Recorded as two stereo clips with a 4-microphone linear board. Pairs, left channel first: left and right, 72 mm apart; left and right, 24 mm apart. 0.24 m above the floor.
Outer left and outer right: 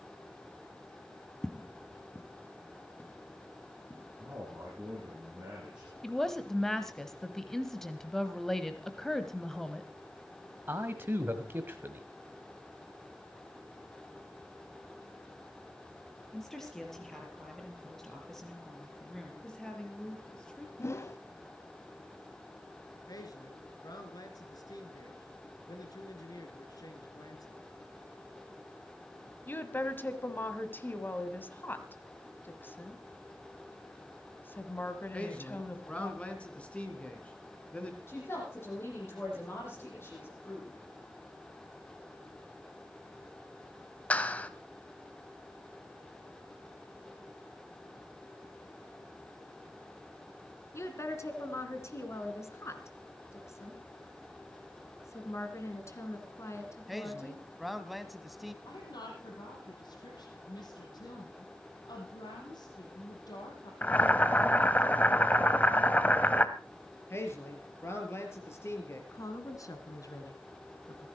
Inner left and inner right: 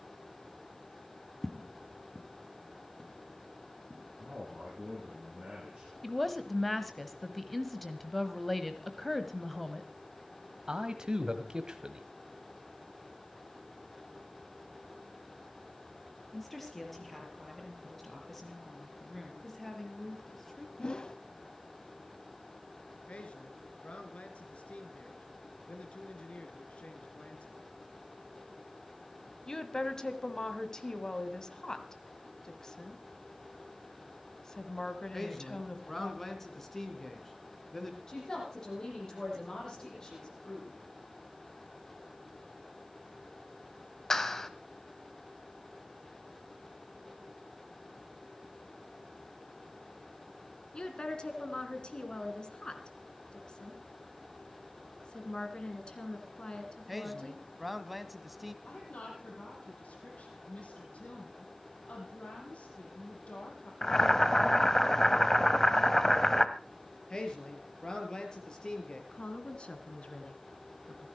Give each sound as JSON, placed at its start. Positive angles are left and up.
{"t": 1.4, "sound": "footsteps", "side_deg": 10, "distance_m": 0.5}
{"t": 4.2, "sound": "a man speaking", "side_deg": -15, "distance_m": 9.5}
{"t": 6.0, "sound": "a woman speaking", "side_deg": 5, "distance_m": 1.1}
{"t": 10.7, "sound": "a man speaking", "side_deg": -30, "distance_m": 1.2}
{"t": 16.3, "sound": "a woman speaking", "side_deg": 5, "distance_m": 5.0}
{"t": 19.4, "sound": "a woman speaking", "side_deg": 10, "distance_m": 4.0}
{"t": 20.8, "sound": "a whoosh", "side_deg": 40, "distance_m": 0.7}
{"t": 23.1, "sound": "a man speaking", "side_deg": 60, "distance_m": 3.0}
{"t": 29.5, "sound": "a woman speaking", "side_deg": 30, "distance_m": 1.8}
{"t": 35.1, "sound": "a man speaking", "side_deg": 15, "distance_m": 3.5}
{"t": 38.1, "sound": "a woman speaking", "side_deg": 35, "distance_m": 10.0}
{"t": 44.1, "sound": "a clap", "side_deg": 20, "distance_m": 1.1}
{"t": 50.7, "sound": "a woman speaking", "side_deg": 40, "distance_m": 3.0}
{"t": 56.9, "sound": "a man speaking", "side_deg": 0, "distance_m": 1.4}
{"t": 58.6, "sound": "a woman speaking", "side_deg": 70, "distance_m": 7.5}
{"t": 63.8, "sound": "boiling", "side_deg": 25, "distance_m": 1.1}
{"t": 67.1, "sound": "a man speaking", "side_deg": 35, "distance_m": 4.0}
{"t": 69.1, "sound": "a woman speaking", "side_deg": 50, "distance_m": 2.0}